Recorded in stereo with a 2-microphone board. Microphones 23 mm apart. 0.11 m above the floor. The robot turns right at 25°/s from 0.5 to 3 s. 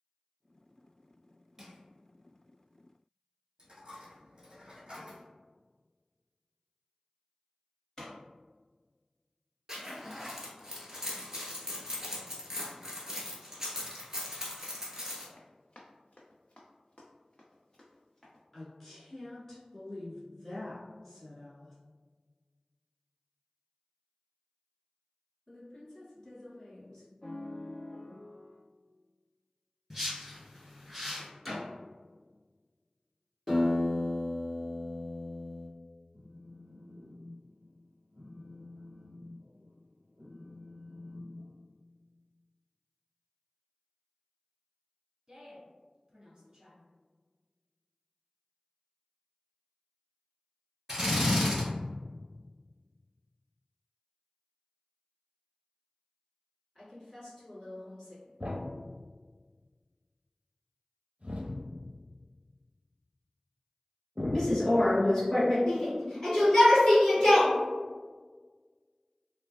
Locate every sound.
1.6 s crushing: 10° right (ahead or behind), 0.9 m; by 1.8 s 15° right (ahead or behind), 0.9 m
3.6 s a dropped coin: 35° right (ahead or behind), 1.3 m
8.0 s a pop: 30° left (ahead or behind), 1.5 m
9.7 s a zipper: 20° right (ahead or behind), 0.8 m
15.4 s running footsteps: 80° left, 0.9 m; by 18.4 s 15° left (ahead or behind), 1.3 m
18.5 s a woman speaking: 20° left (ahead or behind), 1.1 m
25.5 s a woman speaking: 25° left (ahead or behind), 1.4 m
27.2 s a piano: 35° left (ahead or behind), 0.5 m
29.9 s a whoosh: centre (ahead or behind), 1.3 m
31.4 s a door slam: 5° right (ahead or behind), 1.1 m
33.5 s a guitar: centre (ahead or behind), 1.9 m
36.1 s a phone buzzing: 55° right (ahead or behind), 0.5 m
45.3 s a woman speaking: 20° right (ahead or behind), 1.1 m
50.9 s a drill: 15° right (ahead or behind), 1.5 m
56.8 s a woman speaking: 15° left (ahead or behind), 1.8 m
58.4 s a thud: 75° right (ahead or behind), 0.5 m
64.3 s a woman speaking: 30° left (ahead or behind), 1.7 m
65.7 s a shout: 15° left (ahead or behind), 1.9 m